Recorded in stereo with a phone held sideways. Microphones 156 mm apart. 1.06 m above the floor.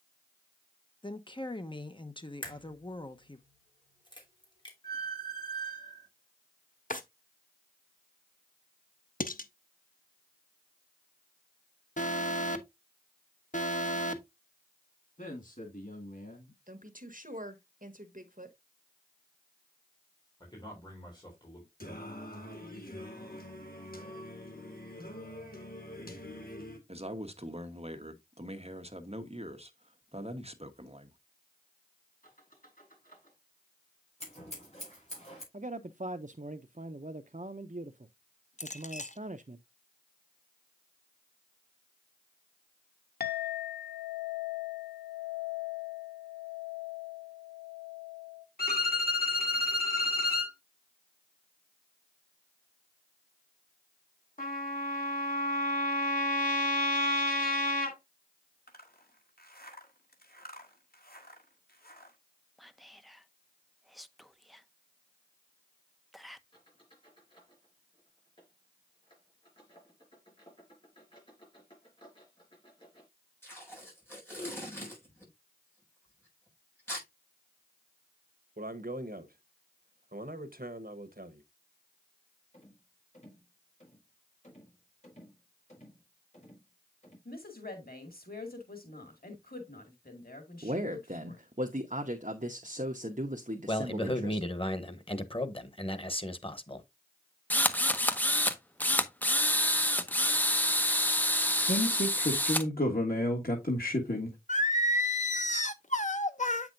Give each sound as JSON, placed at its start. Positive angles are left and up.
{"t": 1.0, "sound": "a woman speaking", "side_deg": 30, "distance_m": 0.9}
{"t": 2.4, "sound": "a crack", "side_deg": 30, "distance_m": 2.5}
{"t": 4.8, "sound": "a squeak", "side_deg": 25, "distance_m": 1.8}
{"t": 6.9, "sound": "a drawer", "side_deg": 60, "distance_m": 1.1}
{"t": 9.2, "sound": "dishes clattering", "side_deg": 65, "distance_m": 0.6}
{"t": 12.0, "sound": "an alarm", "side_deg": 55, "distance_m": 1.0}
{"t": 15.2, "sound": "a man speaking", "side_deg": 55, "distance_m": 1.9}
{"t": 16.7, "sound": "a woman speaking", "side_deg": -60, "distance_m": 1.3}
{"t": 20.4, "sound": "a man speaking", "side_deg": 25, "distance_m": 3.5}
{"t": 21.8, "sound": "singing", "side_deg": 70, "distance_m": 2.0}
{"t": 26.9, "sound": "a man speaking", "side_deg": -40, "distance_m": 1.2}
{"t": 32.2, "sound": "a squeak", "side_deg": 65, "distance_m": 4.5}
{"t": 34.2, "sound": "scissors", "side_deg": 40, "distance_m": 6.0}
{"t": 35.5, "sound": "a man speaking", "side_deg": -55, "distance_m": 0.5}
{"t": 38.6, "sound": "a clink", "side_deg": 50, "distance_m": 0.6}
{"t": 43.2, "sound": "a clink", "side_deg": 80, "distance_m": 1.0}
{"t": 48.6, "sound": "a violin", "side_deg": 75, "distance_m": 2.5}
{"t": 54.4, "sound": "a trumpet", "side_deg": 65, "distance_m": 2.0}
{"t": 58.7, "sound": "a zipper", "side_deg": 80, "distance_m": 1.9}
{"t": 62.6, "sound": "whispering", "side_deg": 0, "distance_m": 0.7}
{"t": 66.5, "sound": "a squeak", "side_deg": 35, "distance_m": 6.0}
{"t": 73.4, "sound": "tape being pulled", "side_deg": 15, "distance_m": 7.0}
{"t": 78.6, "sound": "a man speaking", "side_deg": -70, "distance_m": 1.1}
{"t": 82.5, "sound": "a rattle", "side_deg": 50, "distance_m": 4.5}
{"t": 87.2, "sound": "a woman speaking", "side_deg": 75, "distance_m": 2.0}
{"t": 90.6, "sound": "a man speaking", "side_deg": -55, "distance_m": 0.9}
{"t": 93.7, "sound": "a man speaking", "side_deg": 35, "distance_m": 0.9}
{"t": 97.5, "sound": "a drill", "side_deg": 10, "distance_m": 0.8}
{"t": 101.7, "sound": "a man speaking", "side_deg": 75, "distance_m": 1.7}
{"t": 104.5, "sound": "singing", "side_deg": 50, "distance_m": 0.8}